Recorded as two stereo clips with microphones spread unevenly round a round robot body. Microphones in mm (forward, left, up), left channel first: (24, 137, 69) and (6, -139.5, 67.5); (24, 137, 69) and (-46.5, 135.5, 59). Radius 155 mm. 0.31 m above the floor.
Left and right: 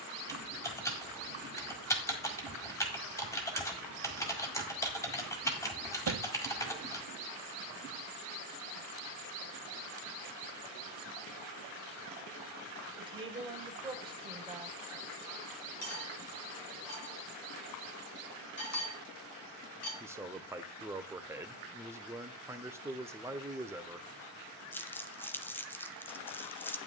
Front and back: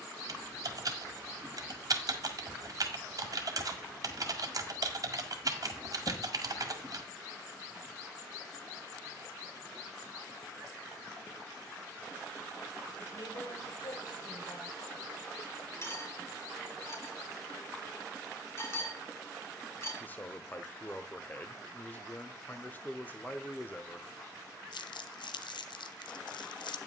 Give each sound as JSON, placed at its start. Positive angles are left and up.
{"t": 0.3, "sound": "typing on a keyboard", "azimuth_deg": 165, "distance_m": 1.7}
{"t": 6.1, "sound": "a thud", "azimuth_deg": -55, "distance_m": 0.7}
{"t": 13.0, "sound": "a woman speaking", "azimuth_deg": -25, "distance_m": 2.5}
{"t": 15.8, "sound": "cutlery clinking", "azimuth_deg": 55, "distance_m": 3.0}
{"t": 20.0, "sound": "a man speaking", "azimuth_deg": -30, "distance_m": 1.1}
{"t": 24.7, "sound": "crumpling", "azimuth_deg": 5, "distance_m": 0.6}